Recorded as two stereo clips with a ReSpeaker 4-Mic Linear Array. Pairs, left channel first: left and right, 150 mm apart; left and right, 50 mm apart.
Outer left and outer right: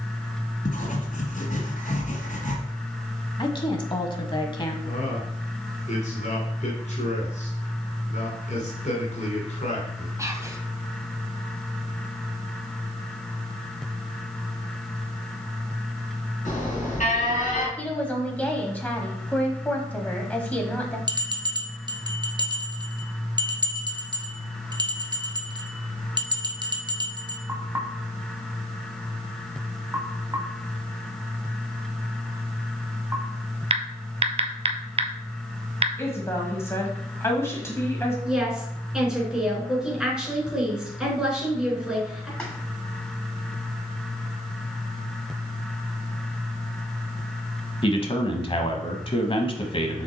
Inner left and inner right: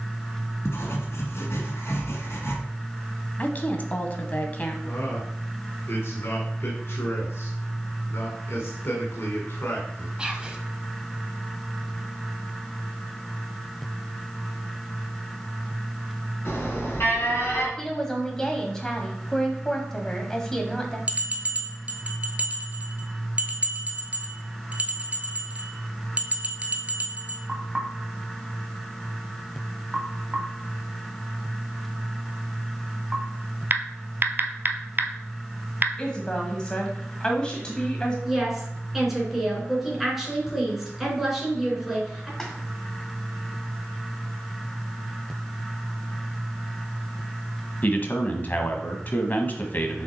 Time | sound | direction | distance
0.7 | writing | 60° left (ahead or behind) | 1.4 m
3.4 | a woman speaking | 30° left (ahead or behind) | 1.2 m
4.8 | a man speaking | 55° left (ahead or behind) | 1.7 m
10.2 | whispering | 20° right (ahead or behind) | 1.0 m
16.4 | an alarm | 55° left (ahead or behind) | 3.5 m
17.8 | a woman speaking | 10° left (ahead or behind) | 1.2 m
21.1 | a bell | 30° right (ahead or behind) | 0.9 m
27.5 | knocking | 20° right (ahead or behind) | 1.3 m
33.7 | typing on a keyboard | 40° right (ahead or behind) | 0.7 m
36.0 | a woman speaking | 15° left (ahead or behind) | 1.4 m
38.2 | a woman speaking | 5° right (ahead or behind) | 3 m
42.4 | a splash | 5° left (ahead or behind) | 1.9 m
47.8 | a man speaking | 35° left (ahead or behind) | 1.1 m